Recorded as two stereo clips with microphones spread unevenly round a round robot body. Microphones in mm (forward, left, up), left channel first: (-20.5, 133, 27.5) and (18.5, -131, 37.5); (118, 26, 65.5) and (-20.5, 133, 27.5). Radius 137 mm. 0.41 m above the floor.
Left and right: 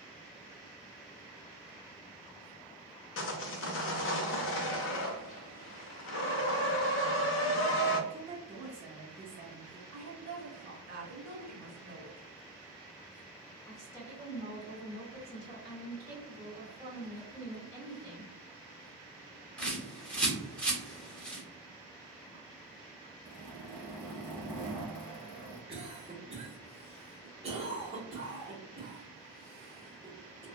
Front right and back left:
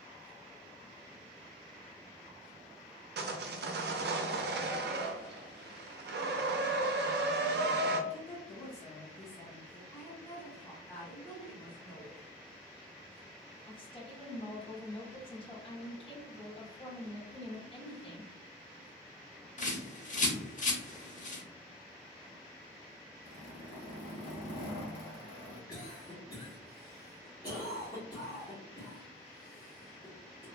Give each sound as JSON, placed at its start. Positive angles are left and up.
{"t": 3.2, "sound": "sawing", "azimuth_deg": 140, "distance_m": 0.6}
{"t": 8.1, "sound": "a woman speaking", "azimuth_deg": -50, "distance_m": 0.7}
{"t": 9.9, "sound": "a woman speaking", "azimuth_deg": -125, "distance_m": 1.2}
{"t": 13.7, "sound": "a woman speaking", "azimuth_deg": 25, "distance_m": 1.8}
{"t": 19.6, "sound": "a bird", "azimuth_deg": 15, "distance_m": 1.1}
{"t": 23.2, "sound": "a zipper", "azimuth_deg": 15, "distance_m": 1.8}
{"t": 25.7, "sound": "a cough", "azimuth_deg": -100, "distance_m": 1.2}